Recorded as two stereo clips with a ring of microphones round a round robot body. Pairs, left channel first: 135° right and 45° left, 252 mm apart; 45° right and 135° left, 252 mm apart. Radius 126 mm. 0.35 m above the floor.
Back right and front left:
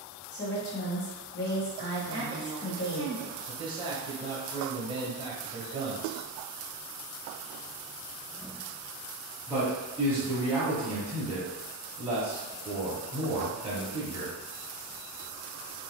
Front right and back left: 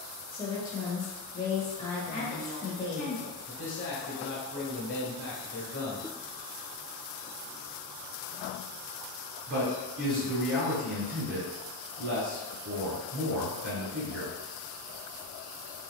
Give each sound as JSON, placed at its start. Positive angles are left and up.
{"t": 0.3, "sound": "a woman speaking", "azimuth_deg": -115, "distance_m": 1.0}
{"t": 2.1, "sound": "a woman speaking", "azimuth_deg": -15, "distance_m": 0.9}
{"t": 3.5, "sound": "a man speaking", "azimuth_deg": -20, "distance_m": 1.2}
{"t": 9.5, "sound": "a man speaking", "azimuth_deg": 125, "distance_m": 1.7}